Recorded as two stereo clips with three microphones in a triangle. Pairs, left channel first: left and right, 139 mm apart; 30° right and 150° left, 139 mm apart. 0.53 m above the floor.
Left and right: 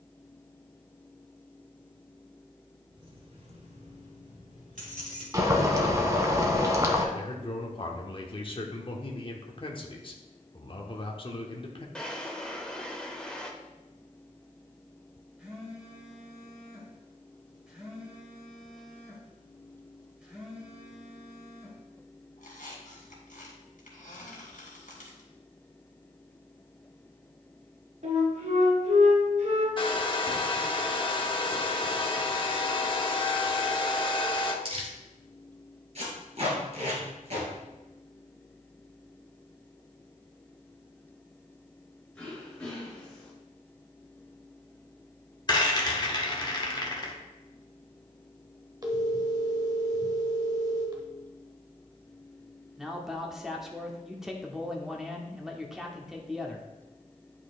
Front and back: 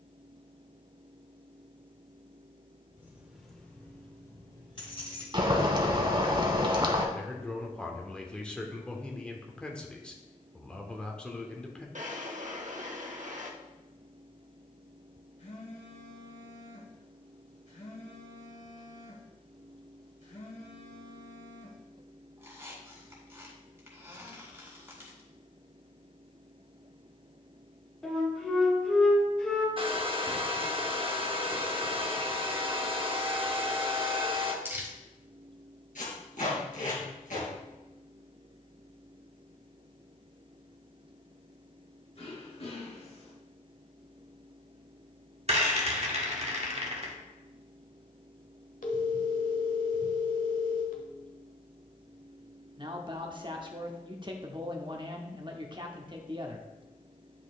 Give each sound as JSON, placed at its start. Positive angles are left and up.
{"t": 3.0, "sound": "keys jangling", "azimuth_deg": -140, "distance_m": 1.2}
{"t": 5.3, "sound": "boiling", "azimuth_deg": -155, "distance_m": 1.0}
{"t": 7.2, "sound": "a man speaking", "azimuth_deg": 50, "distance_m": 1.0}
{"t": 11.9, "sound": "a drawer", "azimuth_deg": 170, "distance_m": 0.9}
{"t": 15.4, "sound": "a phone buzzing", "azimuth_deg": -5, "distance_m": 2.5}
{"t": 22.4, "sound": "a squeak", "azimuth_deg": 80, "distance_m": 2.5}
{"t": 28.0, "sound": "a flute", "azimuth_deg": -115, "distance_m": 1.7}
{"t": 29.8, "sound": "a hair dryer", "azimuth_deg": 120, "distance_m": 0.8}
{"t": 34.6, "sound": "crumpling", "azimuth_deg": -135, "distance_m": 1.7}
{"t": 36.0, "sound": "tape being pulled", "azimuth_deg": -50, "distance_m": 3.0}
{"t": 42.1, "sound": "throat clearing", "azimuth_deg": 5, "distance_m": 2.5}
{"t": 45.5, "sound": "a rattle", "azimuth_deg": 135, "distance_m": 1.2}
{"t": 48.8, "sound": "a phone ringing", "azimuth_deg": -30, "distance_m": 1.2}
{"t": 52.8, "sound": "a man speaking", "azimuth_deg": -175, "distance_m": 0.9}